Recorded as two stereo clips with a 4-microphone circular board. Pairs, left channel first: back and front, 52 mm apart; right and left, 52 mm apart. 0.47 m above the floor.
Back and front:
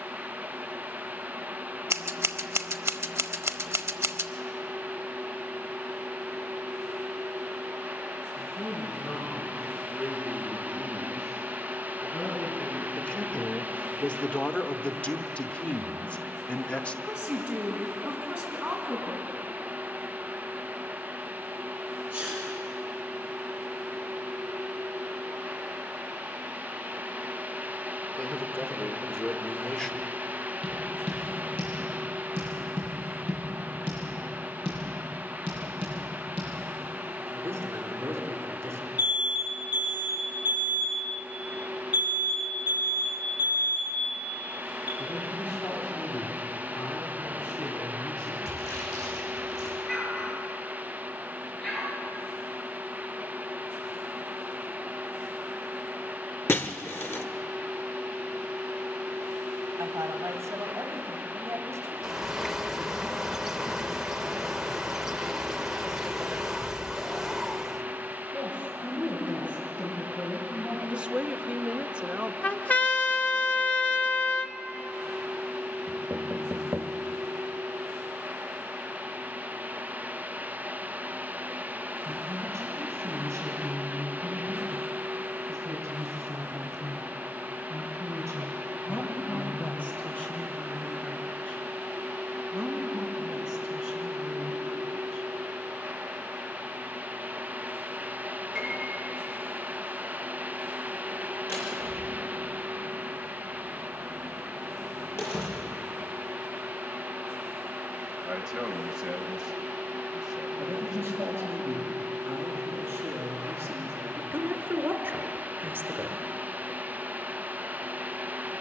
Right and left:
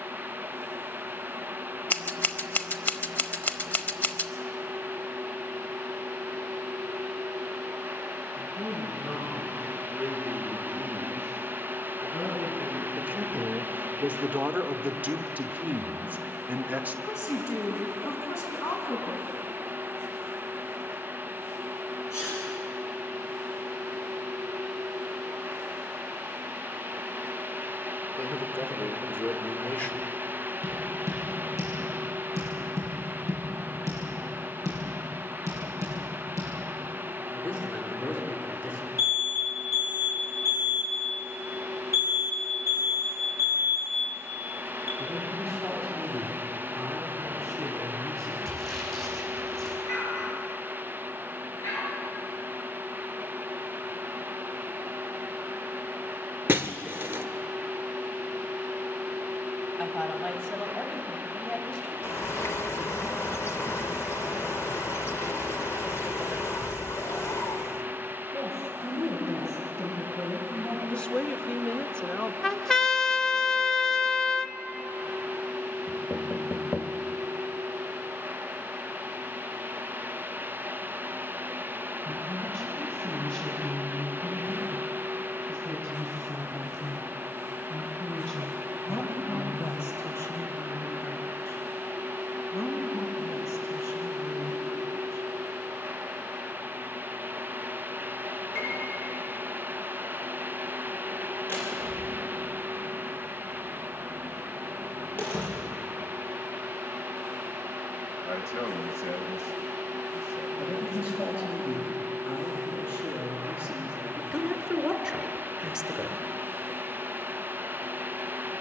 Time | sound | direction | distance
1.9 | scissors | 35° right | 0.6 m
8.4 | a man speaking | 135° right | 5.5 m
12.9 | a man speaking | 125° left | 0.9 m
17.1 | a woman speaking | 70° right | 4.5 m
22.1 | a sneeze | 70° right | 9.5 m
28.2 | a man speaking | 115° right | 1.3 m
30.6 | tapping | 110° right | 8 m
37.3 | a man speaking | 40° right | 5 m
39.0 | an alarm | 65° right | 5 m
45.0 | a man speaking | 170° left | 3 m
48.5 | sawing | 175° right | 9.5 m
49.8 | an explosion | 110° right | 7 m
56.5 | breaking glass | 140° left | 1.2 m
59.8 | a woman speaking | 20° right | 3 m
62.0 | a bird | 80° right | 0.9 m
68.3 | a woman speaking | 120° right | 7 m
70.9 | a woman speaking | 40° right | 0.7 m
72.4 | a trumpet | 160° right | 0.9 m
75.9 | knocking | 40° right | 1.1 m
82.0 | a woman speaking | 25° right | 4 m
88.8 | a woman speaking | 120° right | 3 m
92.5 | a woman speaking | 75° right | 4 m
98.5 | a piano | 85° right | 8 m
101.5 | a door slam | 140° right | 7.5 m
108.2 | a man speaking | 75° right | 1.8 m
110.6 | a man speaking | 50° right | 5 m
114.3 | a woman speaking | 20° left | 1.6 m